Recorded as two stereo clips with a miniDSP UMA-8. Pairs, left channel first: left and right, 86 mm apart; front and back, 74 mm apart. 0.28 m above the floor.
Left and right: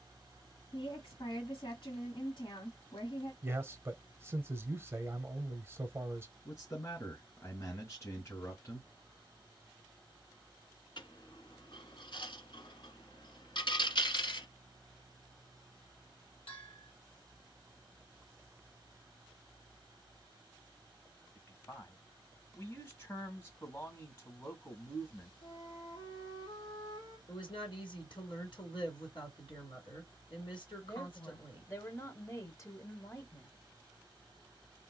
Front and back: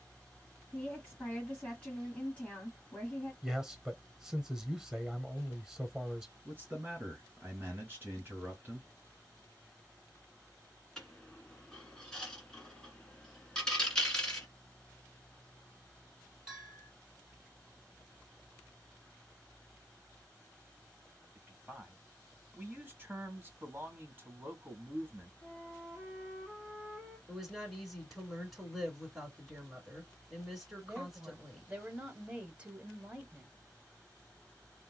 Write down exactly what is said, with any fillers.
He expired this afternoon in town, where he had... Yes, but since, as you say, I'm only so far as... What's the matter? I managed to interrupt him. fifty-five. We use terms belonging to local movement. It was not easy to learn to live without the dear mother. They missed her constantly. They were not made to enlighten it.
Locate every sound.
0.7 s a woman speaking: 80° left, 2.5 m
3.4 s a man speaking: 110° right, 0.9 m
6.5 s a man speaking: 130° left, 2 m
11.0 s a dropped coin: 80° left, 1.3 m
16.5 s a bell: 100° left, 3 m
21.4 s a man speaking: 130° left, 1.8 m
25.4 s a flute: 110° left, 2.5 m
27.3 s a woman speaking: 95° left, 3 m
30.8 s a woman speaking: 120° left, 1.3 m